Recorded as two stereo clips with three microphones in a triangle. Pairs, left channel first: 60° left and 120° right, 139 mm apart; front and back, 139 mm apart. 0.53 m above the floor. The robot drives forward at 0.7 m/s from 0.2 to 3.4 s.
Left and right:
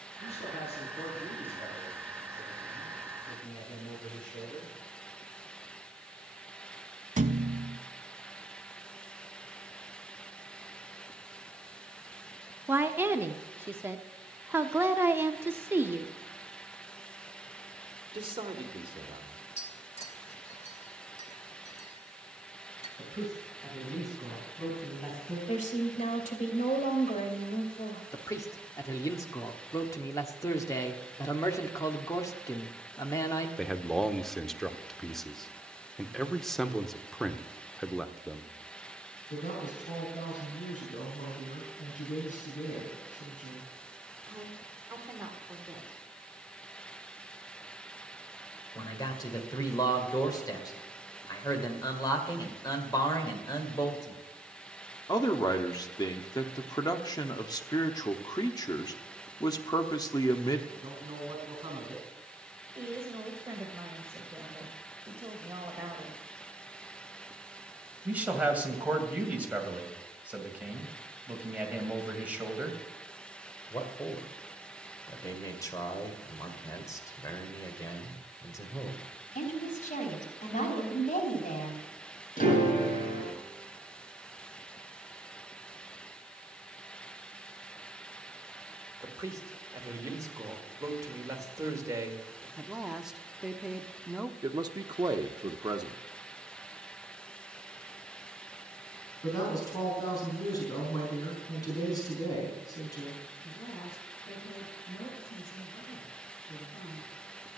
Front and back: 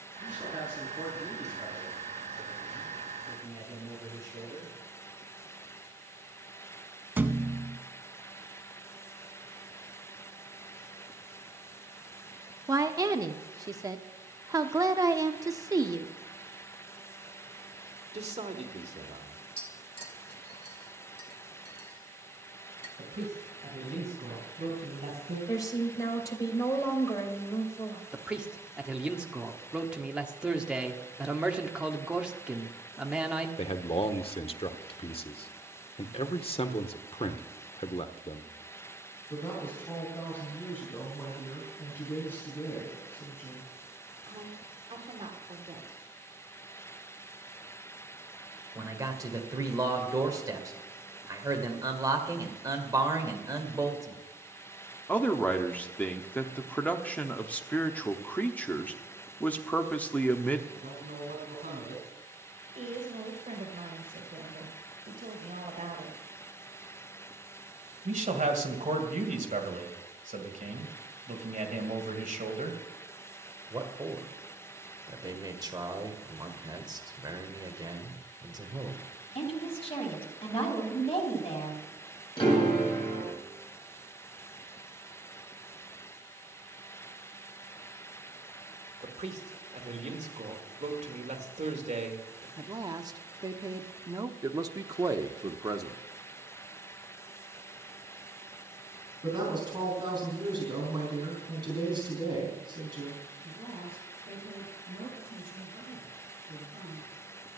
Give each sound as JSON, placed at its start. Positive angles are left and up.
{"t": 0.2, "sound": "a man speaking", "azimuth_deg": 100, "distance_m": 8.5}
{"t": 7.2, "sound": "a thud", "azimuth_deg": -105, "distance_m": 0.7}
{"t": 12.7, "sound": "a woman speaking", "azimuth_deg": -170, "distance_m": 0.7}
{"t": 18.1, "sound": "a man speaking", "azimuth_deg": -160, "distance_m": 1.7}
{"t": 19.6, "sound": "tapping", "azimuth_deg": 40, "distance_m": 2.0}
{"t": 23.0, "sound": "a man speaking", "azimuth_deg": 150, "distance_m": 3.5}
{"t": 25.5, "sound": "a woman speaking", "azimuth_deg": 60, "distance_m": 2.5}
{"t": 28.1, "sound": "a man speaking", "azimuth_deg": 100, "distance_m": 1.4}
{"t": 33.6, "sound": "a man speaking", "azimuth_deg": -25, "distance_m": 1.0}
{"t": 39.3, "sound": "a woman speaking", "azimuth_deg": 75, "distance_m": 4.5}
{"t": 44.3, "sound": "a woman speaking", "azimuth_deg": 165, "distance_m": 1.6}
{"t": 48.8, "sound": "a man speaking", "azimuth_deg": 120, "distance_m": 2.5}
{"t": 55.1, "sound": "a man speaking", "azimuth_deg": 65, "distance_m": 0.9}
{"t": 60.7, "sound": "a man speaking", "azimuth_deg": 180, "distance_m": 4.5}
{"t": 62.8, "sound": "a woman speaking", "azimuth_deg": 170, "distance_m": 1.9}
{"t": 68.0, "sound": "a man speaking", "azimuth_deg": 160, "distance_m": 2.5}
{"t": 73.7, "sound": "a man speaking", "azimuth_deg": 125, "distance_m": 1.9}
{"t": 79.3, "sound": "a woman speaking", "azimuth_deg": 50, "distance_m": 4.0}
{"t": 82.4, "sound": "a piano", "azimuth_deg": 55, "distance_m": 5.5}
{"t": 89.0, "sound": "a man speaking", "azimuth_deg": 180, "distance_m": 2.0}
{"t": 92.6, "sound": "a woman speaking", "azimuth_deg": 155, "distance_m": 0.8}
{"t": 94.4, "sound": "a man speaking", "azimuth_deg": -145, "distance_m": 0.9}
{"t": 99.2, "sound": "a woman speaking", "azimuth_deg": 125, "distance_m": 4.5}
{"t": 103.4, "sound": "a woman speaking", "azimuth_deg": 130, "distance_m": 6.5}